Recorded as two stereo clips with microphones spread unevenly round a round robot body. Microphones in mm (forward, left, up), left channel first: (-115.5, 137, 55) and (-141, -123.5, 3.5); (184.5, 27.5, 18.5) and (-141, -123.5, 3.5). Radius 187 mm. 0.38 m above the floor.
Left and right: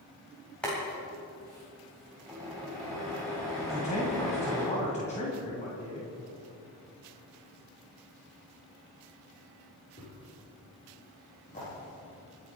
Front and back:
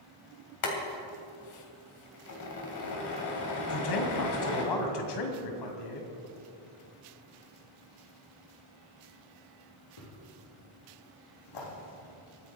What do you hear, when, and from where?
0.6 s boiling: 10° right, 2.5 m
3.7 s a man speaking: 10° left, 2.5 m
10.0 s a thud: 15° left, 7 m